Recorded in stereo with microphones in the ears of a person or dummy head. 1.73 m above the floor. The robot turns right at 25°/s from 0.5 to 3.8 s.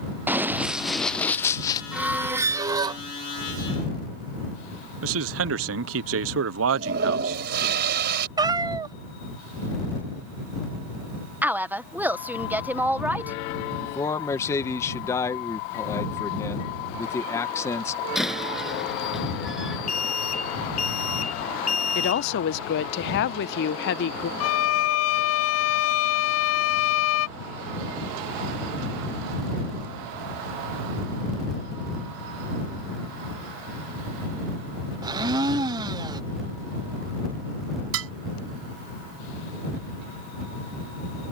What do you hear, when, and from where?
0.3 s running footsteps: 15° right (ahead or behind); by 1.8 s 20° left (ahead or behind)
1.9 s a squeak: 5° right (ahead or behind); by 3.0 s 25° right (ahead or behind)
5.0 s a man speaking: 75° right (ahead or behind)
6.7 s a toilet flushing: 60° right (ahead or behind)
8.4 s a cat meowing: 20° right (ahead or behind)
11.4 s a woman speaking: 5° right (ahead or behind)
13.8 s a man speaking: 15° left (ahead or behind)
18.1 s a door slam: 5° right (ahead or behind)
19.9 s an alarm: 85° left
21.9 s a woman speaking: 50° left (ahead or behind)
24.4 s a violin: 75° left (ahead or behind)
35.0 s a blender: 25° right (ahead or behind)
37.9 s dishes clattering: 85° right